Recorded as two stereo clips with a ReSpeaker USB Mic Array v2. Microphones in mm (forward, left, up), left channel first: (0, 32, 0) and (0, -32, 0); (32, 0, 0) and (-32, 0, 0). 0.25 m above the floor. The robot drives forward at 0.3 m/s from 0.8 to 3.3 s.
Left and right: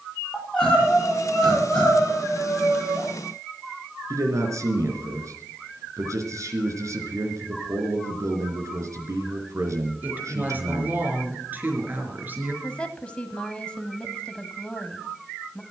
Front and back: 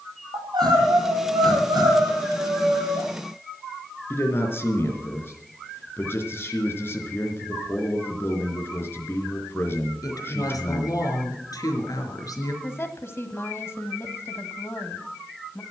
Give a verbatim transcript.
He did not see me at first, but just as she was disappearing through the portal of the building which was to be her prison, it she was turned. a long two hours near. Cosette perceived Marius in the midst of a glory.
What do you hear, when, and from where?
0.3 s crying: 170° left, 7.5 m
4.1 s a man speaking: 55° right, 4 m
10.0 s a woman speaking: 30° right, 4.5 m
12.6 s a woman speaking: 25° left, 1.7 m